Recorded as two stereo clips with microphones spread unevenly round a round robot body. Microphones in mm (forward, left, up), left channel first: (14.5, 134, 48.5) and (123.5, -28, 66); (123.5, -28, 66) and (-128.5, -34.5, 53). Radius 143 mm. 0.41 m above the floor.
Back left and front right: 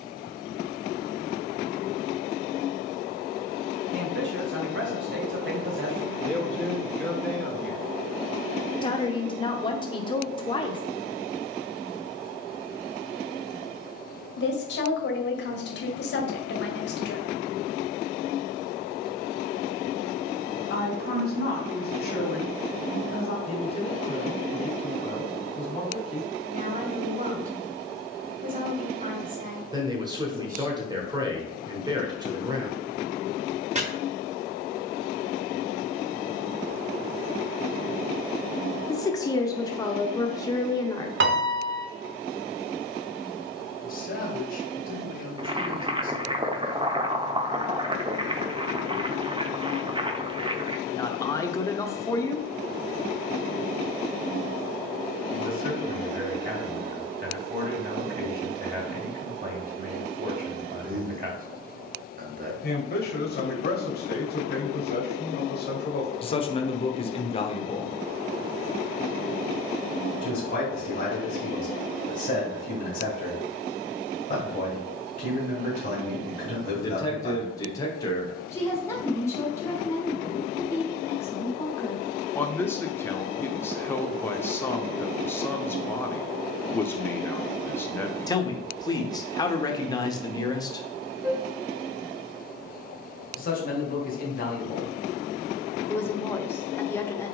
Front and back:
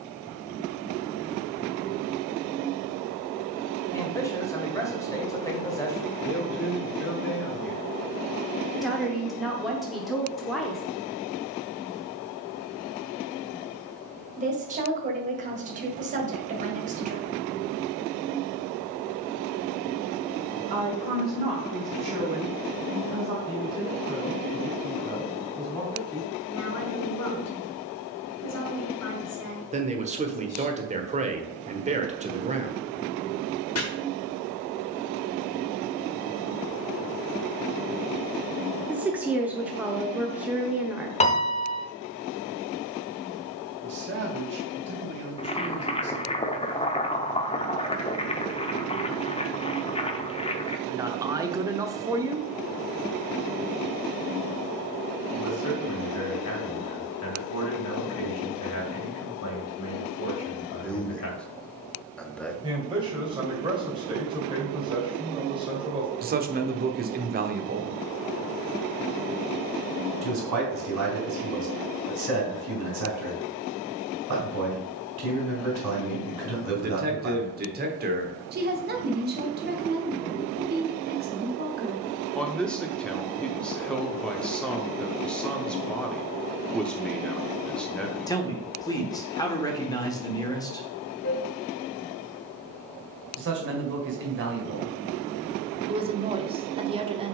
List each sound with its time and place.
3.9 s a man speaking: 75° right, 2 m
6.2 s a man speaking: 30° left, 1.5 m
8.8 s a woman speaking: 95° left, 0.8 m
14.4 s a woman speaking: 125° left, 1.8 m
20.7 s a woman speaking: 120° left, 2 m
23.4 s a man speaking: 80° left, 2.0 m
26.4 s a woman speaking: 10° right, 3 m
29.7 s a man speaking: 125° right, 1.3 m
33.8 s chopping: 5° right, 1.5 m
38.9 s a woman speaking: 115° left, 0.8 m
41.2 s a piano: 60° right, 1.0 m
43.8 s a man speaking: 150° left, 2.5 m
45.4 s boiling: 30° right, 0.7 m
50.9 s a man speaking: 140° left, 0.8 m
55.3 s a man speaking: 15° right, 2.5 m
60.8 s a man speaking: 85° right, 1.0 m
62.6 s a man speaking: 115° left, 2.5 m
66.2 s a man speaking: 160° left, 1.0 m
70.2 s a man speaking: straight behind, 3.5 m
76.7 s a man speaking: straight behind, 1.6 m
78.5 s a woman speaking: 175° right, 1.3 m
82.3 s a man speaking: 90° left, 0.8 m
88.3 s a man speaking: 75° left, 1.2 m
91.2 s a flute: 20° left, 1.1 m
93.4 s a man speaking: 155° left, 2.5 m
95.9 s a woman speaking: 170° left, 0.9 m